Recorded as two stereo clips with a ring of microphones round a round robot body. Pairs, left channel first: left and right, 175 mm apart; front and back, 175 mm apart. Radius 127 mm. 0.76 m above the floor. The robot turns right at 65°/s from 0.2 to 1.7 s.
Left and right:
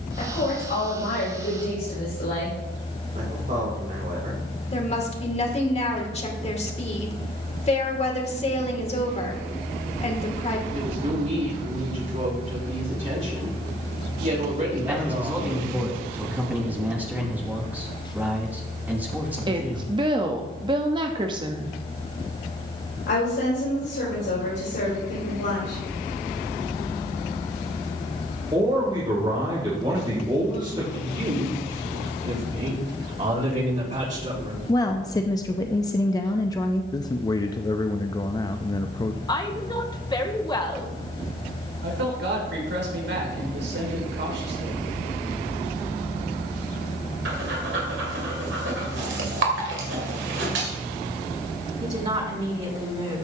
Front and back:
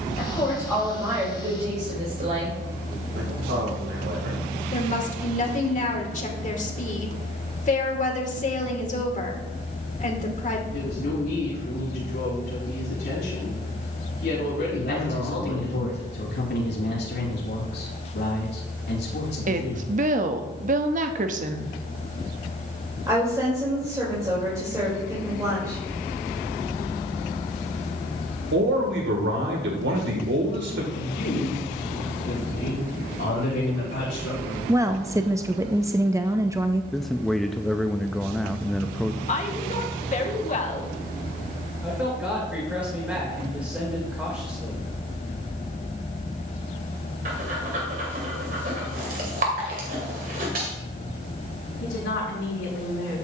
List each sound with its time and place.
0.2 s a woman speaking: 45° left, 4 m; by 2.6 s 140° left, 4 m
3.1 s a man speaking: 145° right, 2.5 m
4.7 s a woman speaking: 40° left, 2.5 m
10.7 s a woman speaking: 40° right, 4.5 m
14.8 s a man speaking: 10° right, 2.5 m
19.5 s a woman speaking: 150° right, 0.8 m
23.1 s a woman speaking: 110° left, 3.5 m
28.5 s a man speaking: 160° right, 2.5 m
30.9 s a man speaking: 45° right, 5.5 m
34.7 s a woman speaking: 130° left, 0.6 m
36.9 s a man speaking: 85° left, 0.6 m
39.3 s a woman speaking: 30° left, 1.6 m
41.8 s a man speaking: 95° right, 3 m
47.2 s breathing: 125° right, 1.9 m
51.8 s a woman speaking: 40° right, 5.5 m